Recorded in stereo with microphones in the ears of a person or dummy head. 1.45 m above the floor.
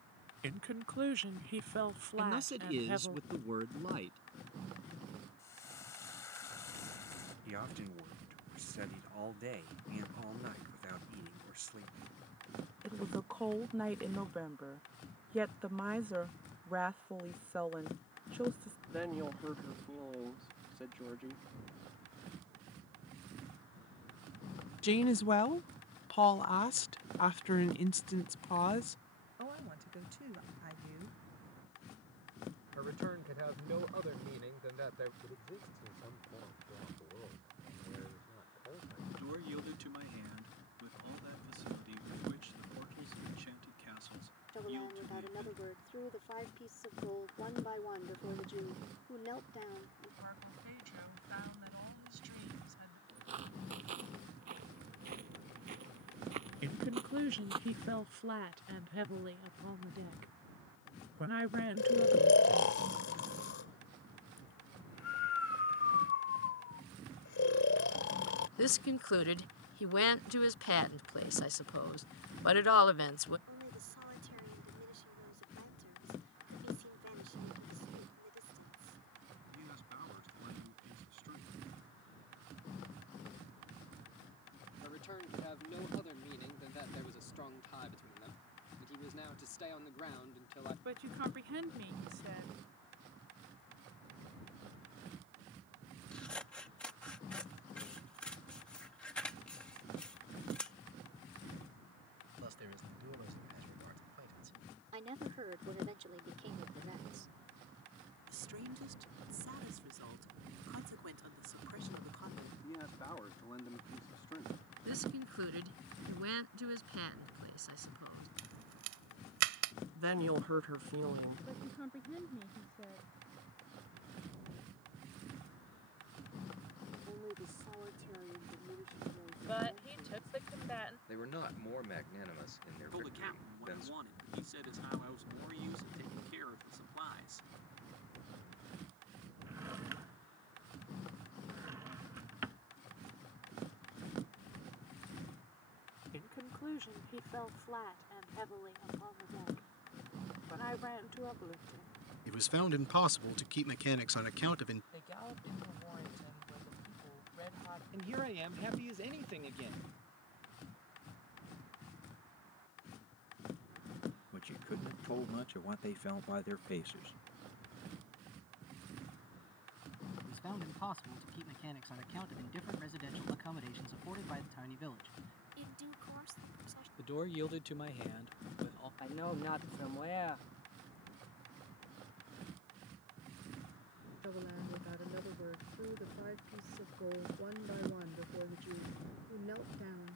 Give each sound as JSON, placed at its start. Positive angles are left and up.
{"t": 0.4, "sound": "a woman speaking", "side_deg": -50}
{"t": 2.2, "sound": "a man speaking", "side_deg": -30}
{"t": 5.4, "sound": "frying", "side_deg": 15}
{"t": 7.5, "sound": "a man speaking", "side_deg": -45}
{"t": 12.8, "sound": "a woman speaking", "side_deg": -5}
{"t": 18.9, "sound": "a woman speaking", "side_deg": -5}
{"t": 24.8, "sound": "a woman speaking", "side_deg": 35}
{"t": 29.4, "sound": "a woman speaking", "side_deg": -45}
{"t": 32.8, "sound": "a man speaking", "side_deg": -60}
{"t": 35.2, "sound": "a man speaking", "side_deg": 15}
{"t": 39.1, "sound": "a man speaking", "side_deg": -80}
{"t": 44.5, "sound": "a woman speaking", "side_deg": 25}
{"t": 50.2, "sound": "a woman speaking", "side_deg": -70}
{"t": 53.1, "sound": "footsteps", "side_deg": -35}
{"t": 56.6, "sound": "a woman speaking", "side_deg": -50}
{"t": 61.8, "sound": "snoring", "side_deg": 55}
{"t": 68.6, "sound": "a woman speaking", "side_deg": 80}
{"t": 73.5, "sound": "a woman speaking", "side_deg": -75}
{"t": 79.5, "sound": "a man speaking", "side_deg": -50}
{"t": 84.8, "sound": "a man speaking", "side_deg": 35}
{"t": 90.8, "sound": "a woman speaking", "side_deg": -55}
{"t": 96.1, "sound": "scissors", "side_deg": 5}
{"t": 102.4, "sound": "a man speaking", "side_deg": -55}
{"t": 104.9, "sound": "a woman speaking", "side_deg": -35}
{"t": 108.3, "sound": "a woman speaking", "side_deg": -85}
{"t": 112.6, "sound": "a man speaking", "side_deg": 15}
{"t": 114.8, "sound": "a woman speaking", "side_deg": -85}
{"t": 118.4, "sound": "a crack", "side_deg": -70}
{"t": 120.0, "sound": "a woman speaking", "side_deg": -80}
{"t": 121.5, "sound": "a woman speaking", "side_deg": 5}
{"t": 127.1, "sound": "a woman speaking", "side_deg": -15}
{"t": 129.4, "sound": "a woman speaking", "side_deg": 5}
{"t": 131.1, "sound": "a man speaking", "side_deg": 45}
{"t": 132.9, "sound": "a man speaking", "side_deg": -70}
{"t": 139.4, "sound": "a drawer", "side_deg": -20}
{"t": 146.1, "sound": "a woman speaking", "side_deg": 15}
{"t": 152.3, "sound": "a man speaking", "side_deg": 70}
{"t": 154.9, "sound": "a woman speaking", "side_deg": 20}
{"t": 157.9, "sound": "a man speaking", "side_deg": -35}
{"t": 164.3, "sound": "a man speaking", "side_deg": 45}
{"t": 170.2, "sound": "a man speaking", "side_deg": 5}
{"t": 175.6, "sound": "a woman speaking", "side_deg": -70}
{"t": 177.0, "sound": "a man speaking", "side_deg": 35}
{"t": 179.0, "sound": "a man speaking", "side_deg": 25}
{"t": 184.2, "sound": "a woman speaking", "side_deg": -55}